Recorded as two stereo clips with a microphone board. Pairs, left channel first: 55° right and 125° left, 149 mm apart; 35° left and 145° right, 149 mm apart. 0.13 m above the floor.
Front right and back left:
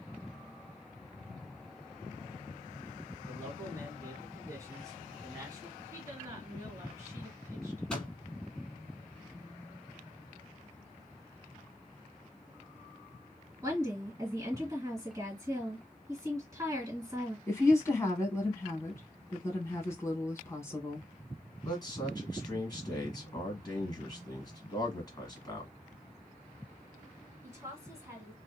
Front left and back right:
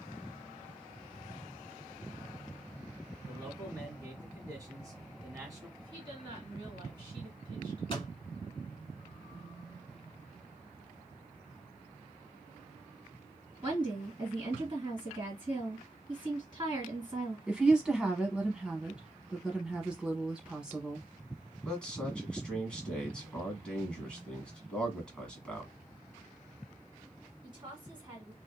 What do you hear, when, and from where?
3.3 s a man speaking: 170° left, 1.6 m
5.8 s a woman speaking: straight behind, 2 m
7.9 s a microwave: 25° left, 1.7 m
13.6 s a woman speaking: 175° left, 2 m
17.5 s a woman speaking: 75° right, 1.1 m
21.6 s a man speaking: 40° right, 1.3 m
27.4 s a woman speaking: 175° right, 2.0 m